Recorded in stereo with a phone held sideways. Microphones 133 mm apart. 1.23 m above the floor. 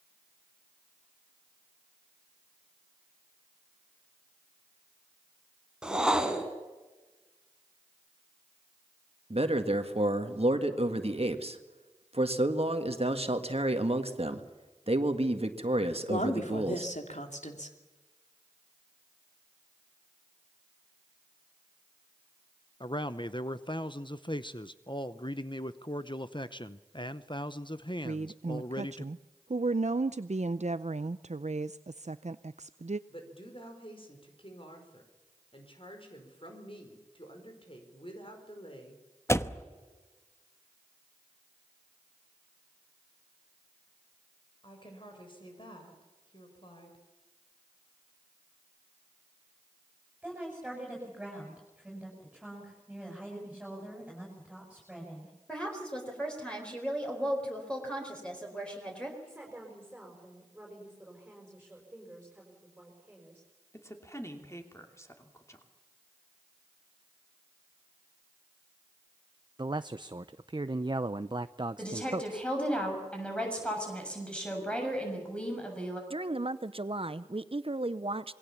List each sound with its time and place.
5.8 s a whoosh: 5° right (ahead or behind), 2 m
9.3 s a man speaking: 50° right (ahead or behind), 1.7 m
16.1 s a woman speaking: 65° left (ahead or behind), 3 m
22.8 s a man speaking: 40° left (ahead or behind), 0.7 m
28.1 s a woman speaking: 60° right (ahead or behind), 0.5 m
33.1 s a woman speaking: 45° left (ahead or behind), 5 m
39.3 s a door slam: 20° left (ahead or behind), 0.9 m
44.6 s a woman speaking: 40° left (ahead or behind), 4.5 m
50.2 s a woman speaking: 5° right (ahead or behind), 6.5 m
55.5 s a woman speaking: 5° left (ahead or behind), 4.5 m
59.2 s a woman speaking: 5° right (ahead or behind), 5.5 m
63.7 s a woman speaking: 20° left (ahead or behind), 2.5 m
69.6 s a man speaking: 35° right (ahead or behind), 0.5 m
71.8 s a woman speaking: 10° left (ahead or behind), 7 m
76.1 s a woman speaking: 45° right (ahead or behind), 0.8 m